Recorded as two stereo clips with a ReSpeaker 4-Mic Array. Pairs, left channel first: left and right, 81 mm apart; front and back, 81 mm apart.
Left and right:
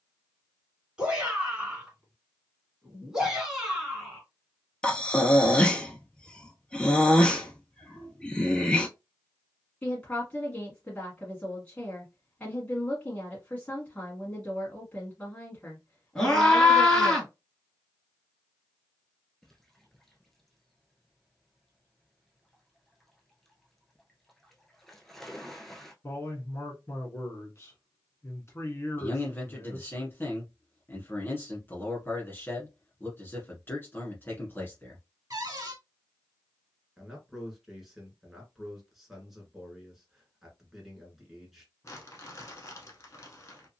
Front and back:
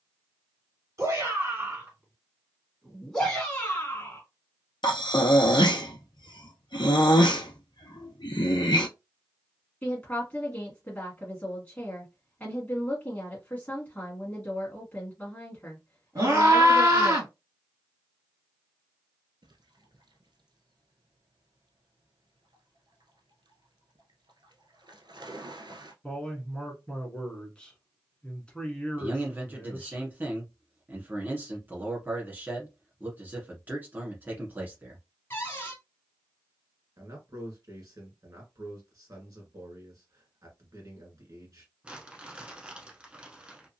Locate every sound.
1.0 s a shout: 160° right, 2 m; by 4.2 s 10° right, 1.8 m
4.8 s breathing: 15° left, 0.6 m
9.8 s a woman speaking: 45° left, 1.2 m
16.1 s a scream: 170° left, 1.7 m
19.4 s a splash: 175° left, 0.7 m
26.0 s a man speaking: 70° left, 1.3 m
29.0 s a man speaking: 130° left, 1.3 m
35.3 s a cupboard door: 55° right, 1.3 m
37.0 s a man speaking: 175° right, 1.6 m
41.8 s crumpling: 110° left, 0.9 m